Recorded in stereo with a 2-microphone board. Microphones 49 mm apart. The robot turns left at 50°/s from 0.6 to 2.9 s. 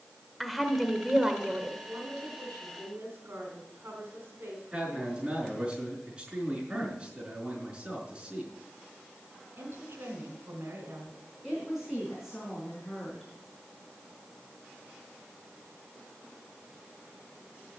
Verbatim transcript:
I hadn't any real idea what it was. One of the bushes in this garden covers the space. Catman's matter was so extremely earnest that I went myself to see. Empty training for Meridell. It was he that saw and heard.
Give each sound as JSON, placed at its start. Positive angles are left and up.
{"t": 0.4, "sound": "a woman speaking", "azimuth_deg": 0, "distance_m": 1.4}
{"t": 1.9, "sound": "a woman speaking", "azimuth_deg": -70, "distance_m": 3.5}
{"t": 4.7, "sound": "a man speaking", "side_deg": -20, "distance_m": 5.0}
{"t": 9.6, "sound": "a woman speaking", "side_deg": -70, "distance_m": 3.0}
{"t": 11.4, "sound": "a woman speaking", "side_deg": -5, "distance_m": 4.0}